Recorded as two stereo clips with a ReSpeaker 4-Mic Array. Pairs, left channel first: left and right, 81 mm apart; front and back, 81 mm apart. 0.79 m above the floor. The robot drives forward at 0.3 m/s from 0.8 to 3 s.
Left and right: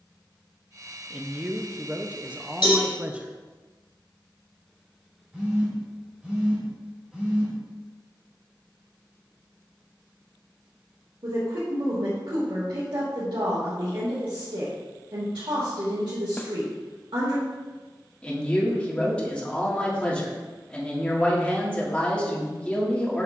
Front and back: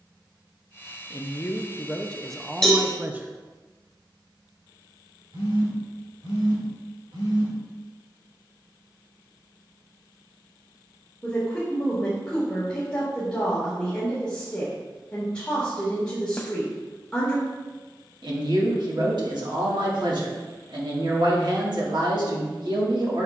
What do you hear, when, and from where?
1.1 s a man speaking: 15° right, 0.6 m; by 3.4 s 145° right, 0.5 m
2.6 s a cowbell: 85° left, 3 m; by 2.8 s 90° left, 3 m
5.3 s a phone buzzing: 170° right, 2.5 m
11.2 s a woman speaking: 80° right, 1.9 m
16.4 s a snare drum: 40° left, 0.6 m
18.2 s a man speaking: 165° left, 1.6 m